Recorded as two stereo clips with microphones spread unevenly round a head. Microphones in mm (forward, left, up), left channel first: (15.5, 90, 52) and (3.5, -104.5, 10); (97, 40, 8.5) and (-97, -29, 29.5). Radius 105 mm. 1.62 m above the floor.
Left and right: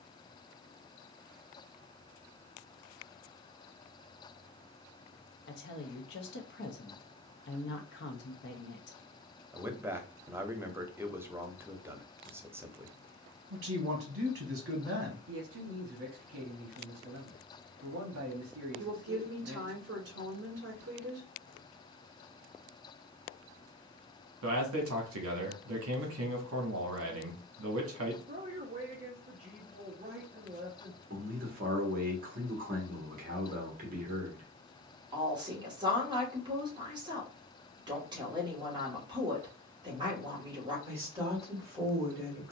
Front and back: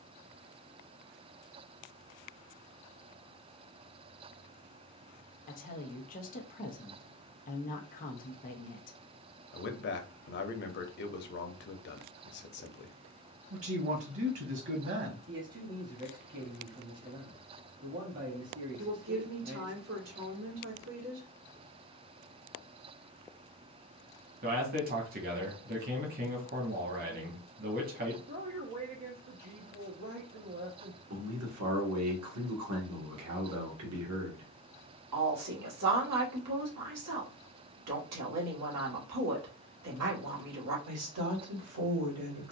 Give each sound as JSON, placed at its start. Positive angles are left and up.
{"t": 5.5, "sound": "a woman speaking", "azimuth_deg": 70, "distance_m": 0.8}
{"t": 9.5, "sound": "a man speaking", "azimuth_deg": -20, "distance_m": 0.8}
{"t": 13.5, "sound": "a man speaking", "azimuth_deg": -125, "distance_m": 1.6}
{"t": 15.3, "sound": "a man speaking", "azimuth_deg": -110, "distance_m": 1.1}
{"t": 18.7, "sound": "a woman speaking", "azimuth_deg": -130, "distance_m": 2.0}
{"t": 24.4, "sound": "a man speaking", "azimuth_deg": -115, "distance_m": 1.4}
{"t": 28.3, "sound": "a woman speaking", "azimuth_deg": -155, "distance_m": 1.0}
{"t": 31.1, "sound": "a man speaking", "azimuth_deg": -145, "distance_m": 1.5}
{"t": 35.1, "sound": "a woman speaking", "azimuth_deg": -165, "distance_m": 1.6}
{"t": 40.9, "sound": "a woman speaking", "azimuth_deg": -170, "distance_m": 2.0}